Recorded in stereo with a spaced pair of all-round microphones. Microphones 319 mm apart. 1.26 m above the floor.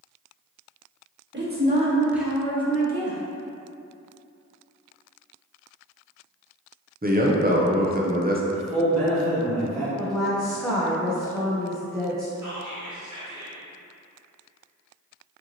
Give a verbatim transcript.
But it's not in the power of an idea. The young fellow looked at Modesta. Full benefit of my faculty. The black sky rested on his dead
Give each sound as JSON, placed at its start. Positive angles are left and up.
{"t": 1.3, "sound": "a woman speaking", "side_deg": -35, "distance_m": 1.0}
{"t": 7.0, "sound": "a man speaking", "side_deg": -30, "distance_m": 0.6}
{"t": 8.5, "sound": "a man speaking", "side_deg": 5, "distance_m": 1.3}
{"t": 10.0, "sound": "a woman speaking", "side_deg": 0, "distance_m": 0.6}
{"t": 12.4, "sound": "whispering", "side_deg": -65, "distance_m": 1.2}